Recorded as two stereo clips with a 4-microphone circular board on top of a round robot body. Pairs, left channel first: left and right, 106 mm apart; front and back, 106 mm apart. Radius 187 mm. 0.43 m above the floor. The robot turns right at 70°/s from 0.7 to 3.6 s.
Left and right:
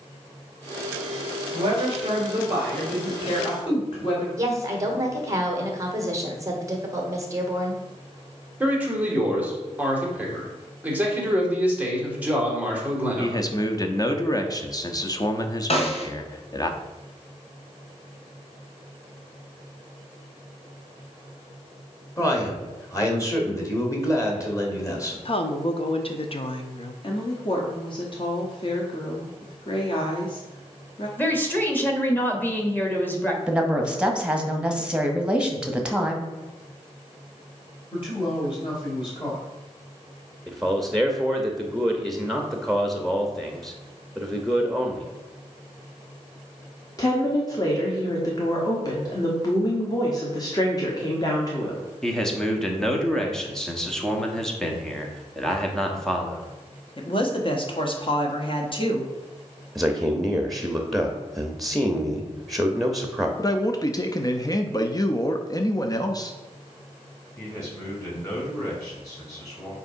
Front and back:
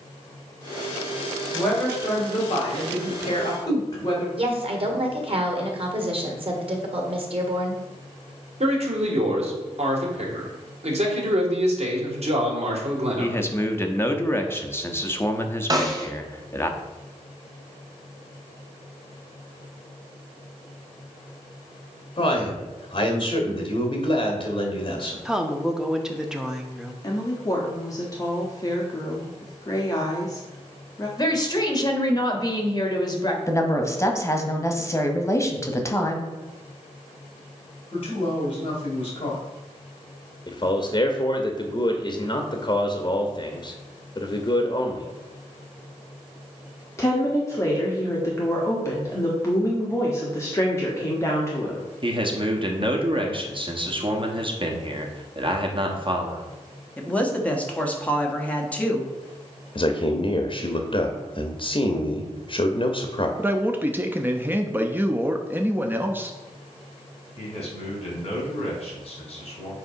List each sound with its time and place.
1.5 s a woman speaking: 90° right, 3.5 m; by 4.3 s 55° left, 3.5 m
4.4 s a woman speaking: 150° right, 1.7 m
8.6 s a man speaking: 165° right, 2.0 m
13.2 s a man speaking: 55° left, 1.1 m
15.7 s a snare drum: 125° left, 1.2 m
22.2 s a man speaking: 35° left, 1.9 m
25.2 s a woman speaking: 95° left, 1.1 m
27.0 s a woman speaking: 55° left, 1.2 m
31.2 s a woman speaking: 25° left, 1.6 m
33.5 s a woman speaking: 20° right, 1.4 m
37.9 s a man speaking: 40° left, 3 m
40.5 s a man speaking: straight ahead, 1.0 m
47.0 s a woman speaking: 55° left, 1.5 m
52.0 s a man speaking: 175° left, 1.4 m
57.0 s a man speaking: 75° left, 1.5 m
59.8 s a man speaking: straight ahead, 1.0 m
63.4 s a man speaking: 120° left, 0.8 m
67.4 s a man speaking: 30° left, 3.5 m